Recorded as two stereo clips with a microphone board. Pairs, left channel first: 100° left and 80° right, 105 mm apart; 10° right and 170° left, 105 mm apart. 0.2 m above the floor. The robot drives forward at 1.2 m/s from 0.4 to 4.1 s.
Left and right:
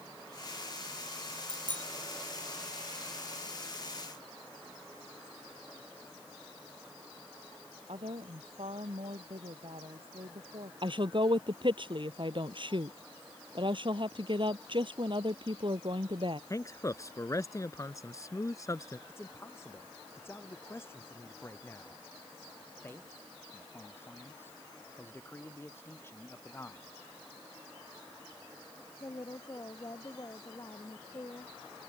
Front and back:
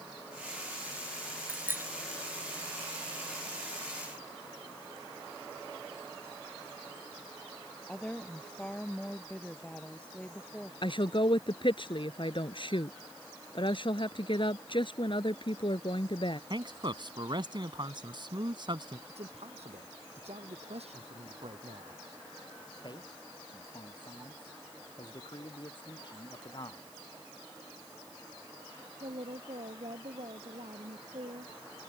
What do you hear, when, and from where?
1.5 s a bicycle bell: 115° right; by 1.8 s 125° right
7.9 s a woman speaking: 90° right
10.8 s a woman speaking: 45° right
16.5 s a man speaking: 150° left
19.1 s a man speaking: 170° left
22.8 s a man speaking: 35° left
29.0 s a woman speaking: 155° left